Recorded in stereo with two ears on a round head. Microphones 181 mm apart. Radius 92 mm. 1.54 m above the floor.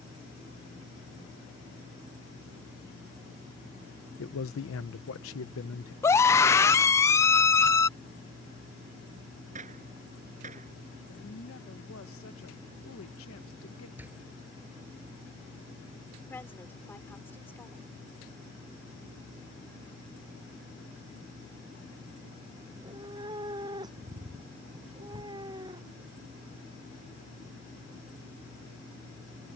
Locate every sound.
4.2 s a man speaking: 75° left (ahead or behind)
6.0 s a scream: 15° left (ahead or behind)
9.6 s a gunshot: 35° right (ahead or behind)
11.1 s a woman speaking: 75° left (ahead or behind)
14.0 s a door slam: 10° right (ahead or behind)
16.3 s a woman speaking: 10° left (ahead or behind)
22.7 s a cat meowing: 20° right (ahead or behind)